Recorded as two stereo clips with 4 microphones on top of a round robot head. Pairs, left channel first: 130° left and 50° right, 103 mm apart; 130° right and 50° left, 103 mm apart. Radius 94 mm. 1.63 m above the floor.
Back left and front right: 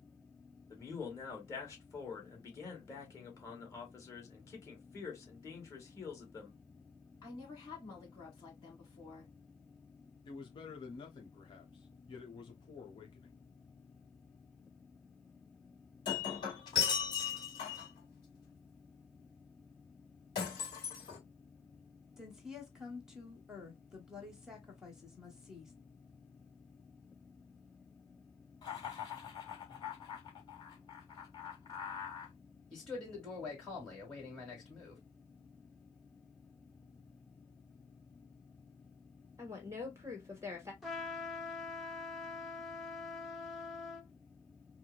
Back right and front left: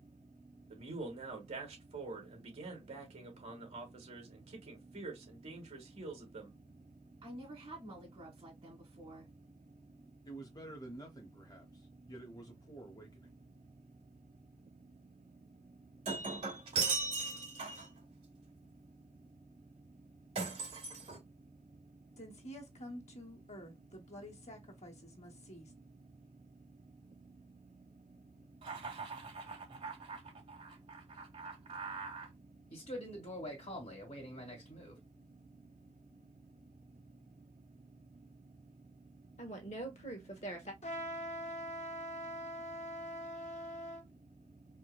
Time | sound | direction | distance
0.7 | a man speaking | 65° left | 2.0 m
7.2 | a woman speaking | 80° left | 2.0 m
10.2 | a man speaking | 175° left | 0.9 m
16.1 | breaking glass | 80° left | 2.5 m
22.2 | a woman speaking | 135° right | 1.3 m
28.6 | laughter | 75° left | 2.5 m
32.7 | a man speaking | 145° right | 1.7 m
39.4 | a woman speaking | 115° right | 1.2 m
40.8 | a trumpet | 140° right | 1.0 m